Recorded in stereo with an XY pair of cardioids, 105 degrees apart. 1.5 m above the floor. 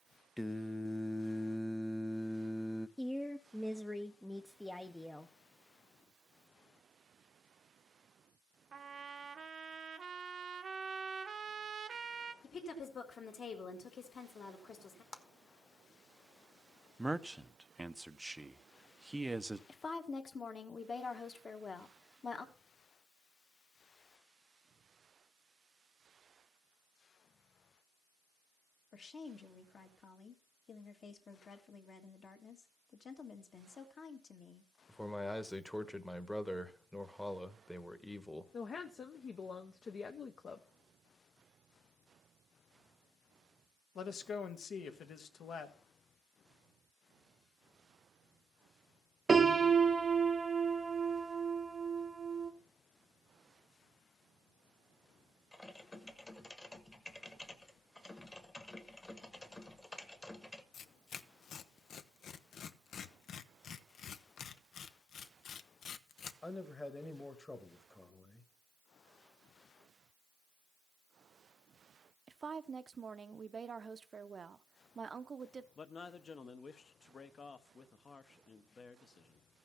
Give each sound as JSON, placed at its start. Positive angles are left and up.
{"t": 0.4, "sound": "singing", "azimuth_deg": 10, "distance_m": 0.5}
{"t": 3.0, "sound": "a woman speaking", "azimuth_deg": 10, "distance_m": 0.7}
{"t": 8.7, "sound": "a trumpet", "azimuth_deg": -45, "distance_m": 0.9}
{"t": 12.4, "sound": "a woman speaking", "azimuth_deg": 50, "distance_m": 2.0}
{"t": 15.1, "sound": "a clap", "azimuth_deg": 20, "distance_m": 1.3}
{"t": 17.0, "sound": "a man speaking", "azimuth_deg": -10, "distance_m": 0.7}
{"t": 19.7, "sound": "a woman speaking", "azimuth_deg": 40, "distance_m": 1.5}
{"t": 28.9, "sound": "a woman speaking", "azimuth_deg": 50, "distance_m": 1.9}
{"t": 34.9, "sound": "a man speaking", "azimuth_deg": 10, "distance_m": 1.2}
{"t": 38.5, "sound": "a woman speaking", "azimuth_deg": 45, "distance_m": 0.8}
{"t": 44.0, "sound": "a man speaking", "azimuth_deg": 60, "distance_m": 1.3}
{"t": 49.3, "sound": "a piano", "azimuth_deg": -30, "distance_m": 0.7}
{"t": 55.5, "sound": "typing on a keyboard", "azimuth_deg": 15, "distance_m": 1.4}
{"t": 60.7, "sound": "tearing paper", "azimuth_deg": 60, "distance_m": 0.8}
{"t": 66.4, "sound": "a man speaking", "azimuth_deg": 20, "distance_m": 1.5}
{"t": 72.3, "sound": "a woman speaking", "azimuth_deg": -35, "distance_m": 0.8}
{"t": 75.8, "sound": "a man speaking", "azimuth_deg": 40, "distance_m": 1.0}